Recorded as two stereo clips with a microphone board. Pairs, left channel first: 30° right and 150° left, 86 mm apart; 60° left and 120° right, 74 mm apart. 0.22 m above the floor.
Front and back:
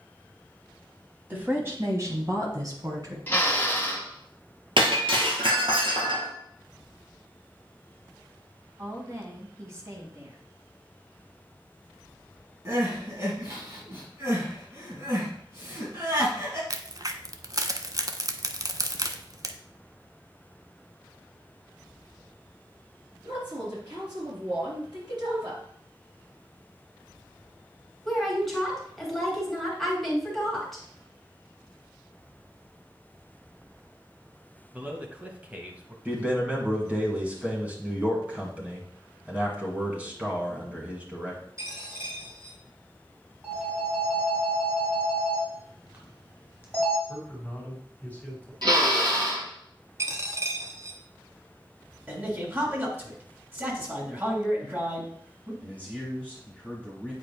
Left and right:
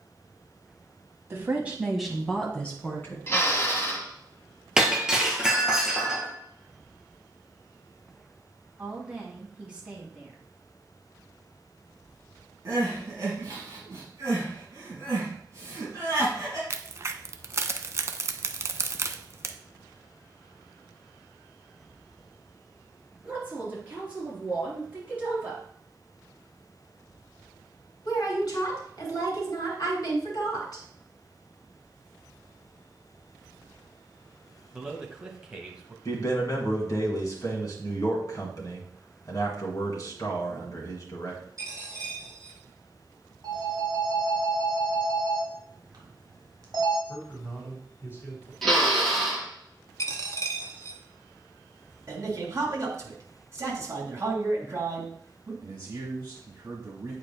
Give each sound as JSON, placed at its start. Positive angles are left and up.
{"t": 1.3, "sound": "a woman speaking", "azimuth_deg": -155, "distance_m": 1.4}
{"t": 3.3, "sound": "a drill", "azimuth_deg": 25, "distance_m": 1.3}
{"t": 4.8, "sound": "breaking glass", "azimuth_deg": 160, "distance_m": 1.5}
{"t": 8.8, "sound": "a woman speaking", "azimuth_deg": 180, "distance_m": 1.6}
{"t": 12.7, "sound": "crying", "azimuth_deg": -165, "distance_m": 3.5}
{"t": 16.7, "sound": "a crack", "azimuth_deg": -170, "distance_m": 0.5}
{"t": 23.2, "sound": "a woman speaking", "azimuth_deg": 175, "distance_m": 3.5}
{"t": 28.1, "sound": "a woman speaking", "azimuth_deg": 60, "distance_m": 2.5}
{"t": 34.7, "sound": "a man speaking", "azimuth_deg": -175, "distance_m": 1.0}
{"t": 36.0, "sound": "a man speaking", "azimuth_deg": 80, "distance_m": 1.8}
{"t": 41.6, "sound": "a dropped coin", "azimuth_deg": -160, "distance_m": 4.0}
{"t": 43.4, "sound": "a phone ringing", "azimuth_deg": -145, "distance_m": 1.9}
{"t": 47.1, "sound": "a man speaking", "azimuth_deg": 30, "distance_m": 1.9}
{"t": 48.6, "sound": "a drill", "azimuth_deg": 145, "distance_m": 2.5}
{"t": 50.0, "sound": "a dropped coin", "azimuth_deg": 100, "distance_m": 1.0}
{"t": 52.1, "sound": "a man speaking", "azimuth_deg": -155, "distance_m": 2.5}
{"t": 55.6, "sound": "a man speaking", "azimuth_deg": -150, "distance_m": 1.2}